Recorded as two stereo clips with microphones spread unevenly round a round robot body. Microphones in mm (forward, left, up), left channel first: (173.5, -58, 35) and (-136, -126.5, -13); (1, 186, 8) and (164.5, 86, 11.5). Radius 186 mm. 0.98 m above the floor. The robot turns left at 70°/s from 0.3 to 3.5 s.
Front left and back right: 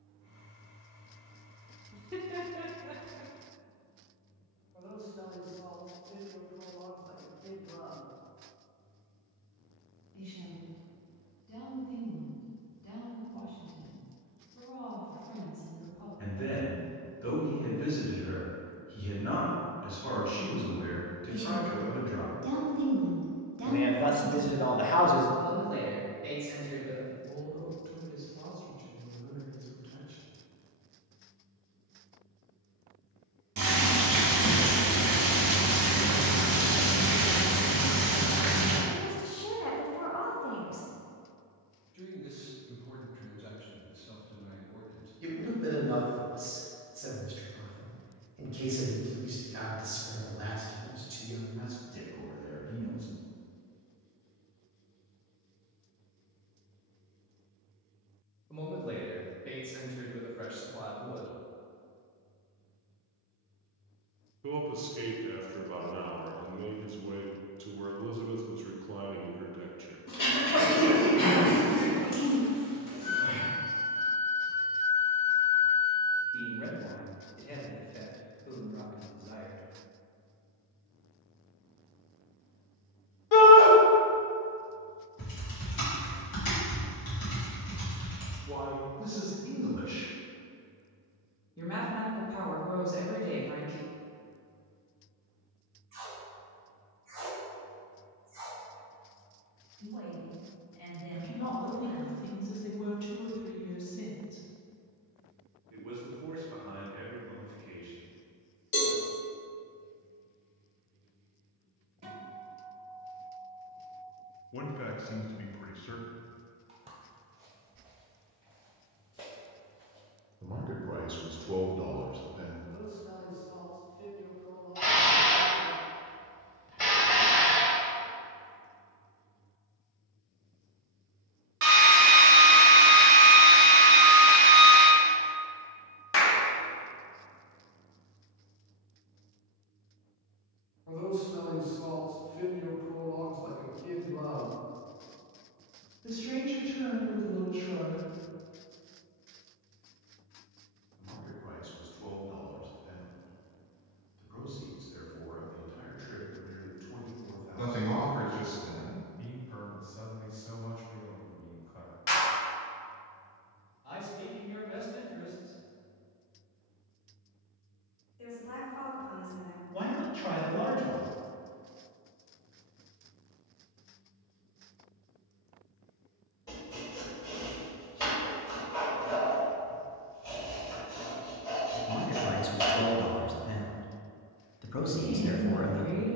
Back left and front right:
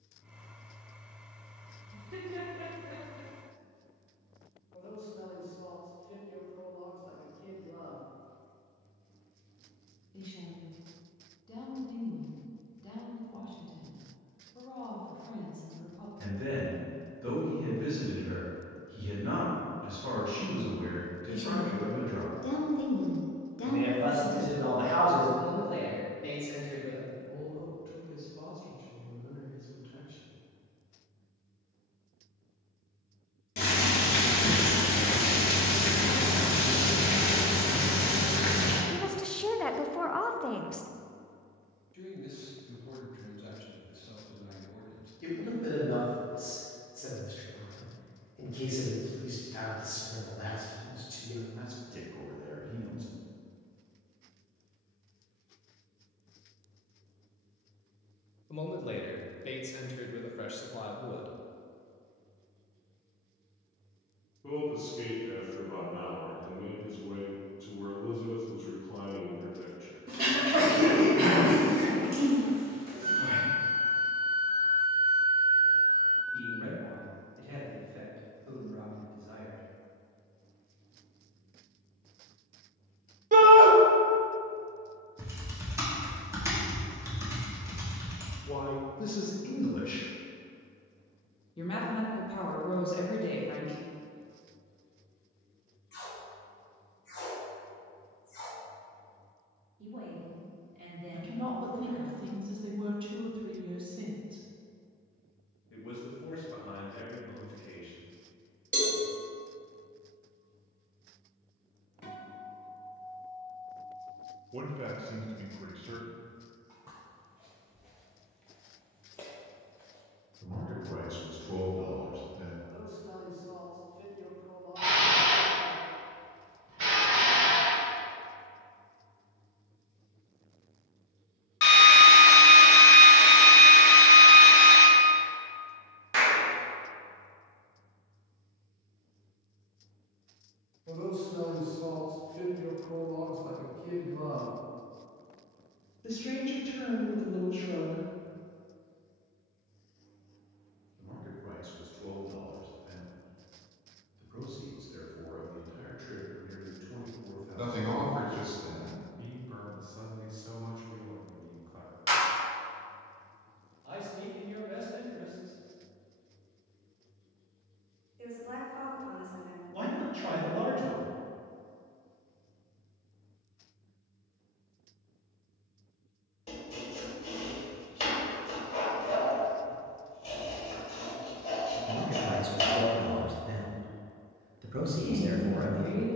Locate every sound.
1.9 s laughter: 80° right, 0.7 m; by 3.3 s straight behind, 0.7 m
4.7 s a man speaking: 95° left, 1.8 m
10.1 s a woman speaking: 80° left, 1.4 m
16.2 s a man speaking: 50° right, 1.6 m
21.3 s a woman speaking: 150° left, 0.8 m
23.7 s a man speaking: 55° right, 0.6 m
25.4 s a man speaking: 160° left, 0.9 m
27.1 s a woman speaking: 170° right, 1.0 m
33.6 s boiling: 150° left, 1.0 m
38.9 s a woman speaking: 65° left, 0.5 m
41.9 s a man speaking: 110° left, 1.5 m
45.2 s a man speaking: 170° left, 1.2 m
51.5 s a man speaking: 55° left, 1.5 m
58.5 s a man speaking: 105° left, 0.6 m
64.4 s a man speaking: 140° right, 0.6 m
70.1 s throat clearing: straight ahead, 1.5 m
73.0 s a flute: 35° left, 0.5 m
76.3 s a man speaking: 55° right, 1.2 m
83.3 s a shout: 20° left, 0.9 m
85.2 s typing on a keyboard: 45° left, 1.3 m
88.5 s a man speaking: 120° left, 0.8 m
91.6 s a woman speaking: 100° left, 1.0 m
95.9 s tape being pulled: 125° left, 1.3 m
99.8 s a woman speaking: 20° left, 1.9 m
101.1 s a woman speaking: 25° left, 0.7 m
105.7 s a man speaking: 160° left, 0.7 m
108.7 s a cowbell: 10° left, 1.6 m
112.0 s a guitar: 120° left, 1.4 m
114.5 s a man speaking: 5° right, 0.6 m
116.7 s footsteps: 95° right, 1.1 m; by 120.0 s 75° left, 1.6 m
120.4 s a man speaking: 105° right, 0.7 m
122.6 s a man speaking: 25° left, 1.9 m
124.8 s dishes clattering: 55° right, 1.4 m
131.6 s a drill: 145° left, 0.7 m
136.1 s a clap: 40° right, 0.8 m
140.9 s a man speaking: 20° right, 1.7 m
146.0 s a woman speaking: 95° left, 1.6 m
151.0 s a man speaking: 10° right, 1.5 m
157.6 s a man speaking: 35° left, 1.3 m
159.2 s a man speaking: 40° left, 1.4 m
162.1 s a clap: 30° left, 1.6 m
163.8 s a man speaking: 15° left, 2.0 m
168.2 s a woman speaking: 10° left, 1.9 m
169.7 s a man speaking: 20° left, 1.8 m
176.5 s chopping: 95° left, 1.9 m
181.9 s a man speaking: 20° right, 0.6 m
184.8 s a woman speaking: 135° left, 1.2 m